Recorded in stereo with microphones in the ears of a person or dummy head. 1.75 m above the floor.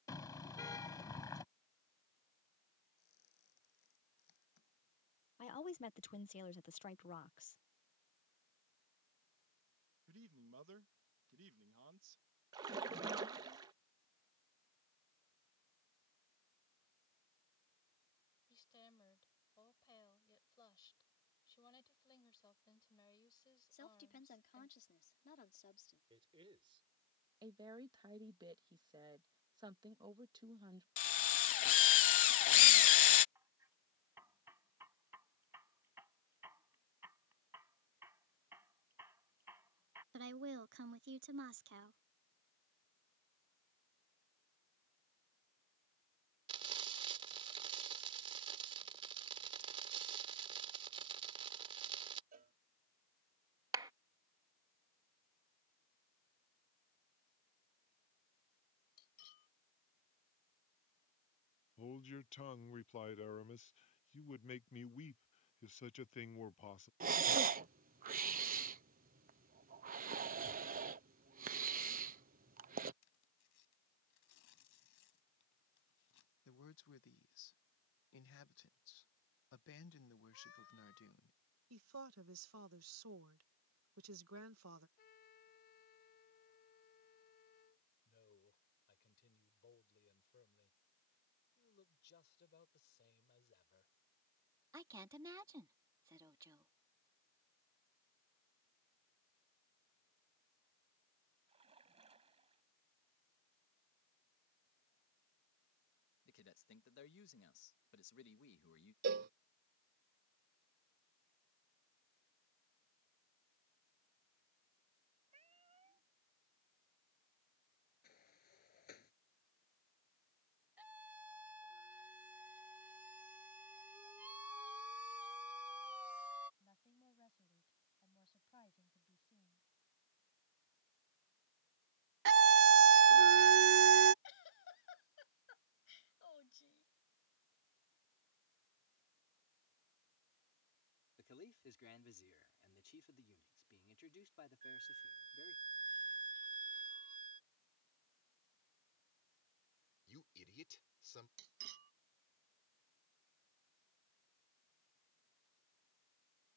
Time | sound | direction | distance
0.1 | a car horn | 15° left (ahead or behind) | ?
3.0 | a squeak | 70° left (ahead or behind) | ?
5.4 | a woman speaking | 35° left (ahead or behind) | ?
10.1 | a man speaking | 75° right (ahead or behind) | ?
12.5 | a splash | 20° right (ahead or behind) | ?
18.5 | a woman speaking | 25° left (ahead or behind) | ?
23.7 | a woman speaking | 50° left (ahead or behind) | ?
26.1 | a man speaking | 25° right (ahead or behind) | ?
27.4 | a woman speaking | 20° right (ahead or behind) | ?
31.0 | a drill | 40° left (ahead or behind) | ?
33.4 | hammering | 15° right (ahead or behind) | ?
40.1 | a woman speaking | 60° right (ahead or behind) | ?
46.5 | frying | 30° right (ahead or behind) | ?
52.3 | a cowbell | 45° right (ahead or behind) | ?
53.7 | a clap | 20° right (ahead or behind) | ?
59.0 | cutlery clinking | 50° left (ahead or behind) | ?
61.8 | a man speaking | 35° left (ahead or behind) | ?
67.0 | breathing | 40° right (ahead or behind) | ?
73.0 | tearing paper | 65° left (ahead or behind) | ?
76.5 | a man speaking | 70° left (ahead or behind) | ?
80.3 | a cat meowing | 80° left | ?
81.7 | a woman speaking | 85° right | ?
85.0 | a trumpet | 55° left (ahead or behind) | ?
88.0 | a man speaking | 60° left (ahead or behind) | ?
94.7 | a woman speaking | 15° right (ahead or behind) | ?
101.5 | a splash | 35° right (ahead or behind) | ?
106.2 | a man speaking | 60° left (ahead or behind) | ?
109.0 | a cowbell | 55° right (ahead or behind) | ?
115.3 | a cat meowing | 30° right (ahead or behind) | ?
118.0 | a sliding door | 45° left (ahead or behind) | ?
120.8 | a scream | 10° right (ahead or behind) | ?
126.6 | a woman speaking | 25° left (ahead or behind) | ?
132.2 | a scream | 60° right (ahead or behind) | ?
134.2 | a giggle | 75° left (ahead or behind) | ?
141.2 | a man speaking | 50° left (ahead or behind) | ?
144.6 | a flute | 40° right (ahead or behind) | ?
150.1 | a man speaking | 60° left (ahead or behind) | ?
151.4 | cutlery clinking | 50° right (ahead or behind) | ?